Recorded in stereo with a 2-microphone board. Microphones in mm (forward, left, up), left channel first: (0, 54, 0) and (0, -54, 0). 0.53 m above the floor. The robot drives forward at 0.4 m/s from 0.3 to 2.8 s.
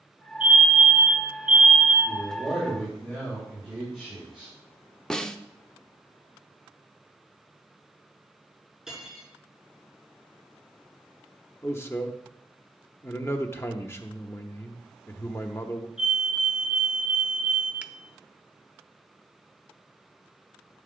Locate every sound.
0.4 s a fire alarm: 70° left (ahead or behind), 4.5 m
2.0 s a man speaking: 5° right (ahead or behind), 5 m
5.1 s a snare drum: 5° left (ahead or behind), 0.6 m
8.9 s cutlery clinking: 5° right (ahead or behind), 4.5 m
11.6 s a man speaking: 25° left (ahead or behind), 0.9 m
16.0 s a fire alarm: 65° left (ahead or behind), 5.5 m
17.8 s a finger snap: 15° right (ahead or behind), 0.5 m